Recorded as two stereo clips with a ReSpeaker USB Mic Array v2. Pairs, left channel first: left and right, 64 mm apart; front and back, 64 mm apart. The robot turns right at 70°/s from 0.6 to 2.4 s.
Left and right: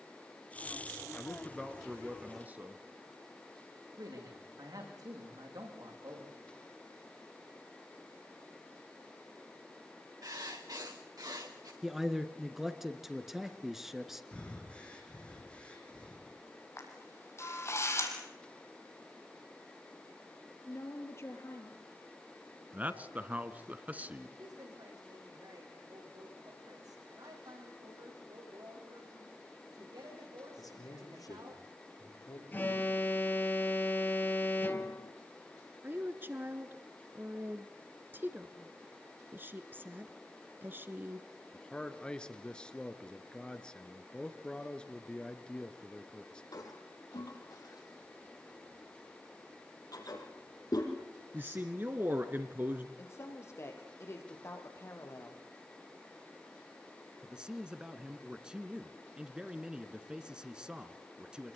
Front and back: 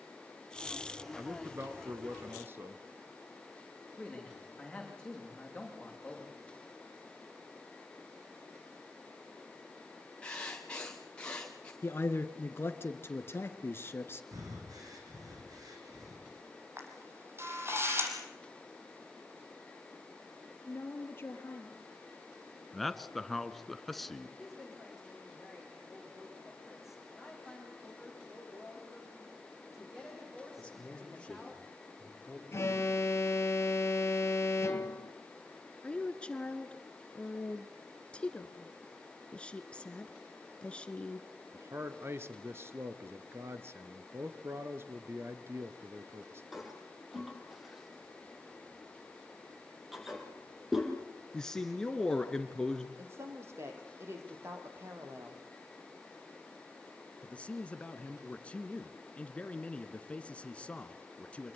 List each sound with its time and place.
1.2 s a man speaking: 130° left, 1.8 m; by 2.9 s 140° right, 1.8 m
4.0 s a man speaking: 75° right, 7.5 m
10.2 s writing: 70° right, 3.5 m
11.8 s a man speaking: 10° right, 1.4 m
14.3 s breathing: 165° left, 5.5 m
16.8 s a camera shutter: 130° left, 4 m
20.6 s a woman speaking: 50° left, 3.5 m
22.7 s a man speaking: 80° right, 1.1 m
24.4 s a woman speaking: 95° right, 8.5 m
30.6 s a man speaking: 80° left, 7.5 m
32.5 s an alarm: 35° left, 2.0 m
35.8 s a woman speaking: 60° right, 1.2 m
41.5 s a man speaking: 160° left, 1.4 m
46.5 s a toilet flushing: 95° left, 4.5 m
51.3 s a man speaking: 70° right, 1.3 m
53.0 s a woman speaking: 135° left, 4 m
57.2 s a man speaking: 30° right, 1.4 m